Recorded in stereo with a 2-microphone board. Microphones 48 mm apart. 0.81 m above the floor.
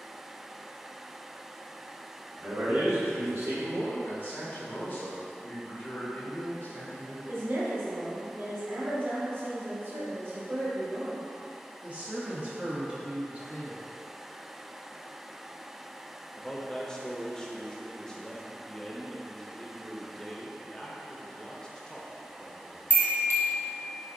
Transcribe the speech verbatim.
Everybody is? You can see more? That section also. You prefer Indians? His nephews know, and his Alan Donaldson and servants who were every one. The servants heard to be defeated. About that story, so it's left at the end of the Israel day, and after the last talk.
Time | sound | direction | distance
2.4 | a man speaking | 55° right (ahead or behind) | 2.0 m
4.0 | a man speaking | 35° left (ahead or behind) | 1.3 m
7.3 | a woman speaking | 50° right (ahead or behind) | 1.1 m
11.8 | a woman speaking | 30° right (ahead or behind) | 1.0 m
16.4 | a man speaking | 10° left (ahead or behind) | 0.5 m
22.9 | a chime | 60° left (ahead or behind) | 1.0 m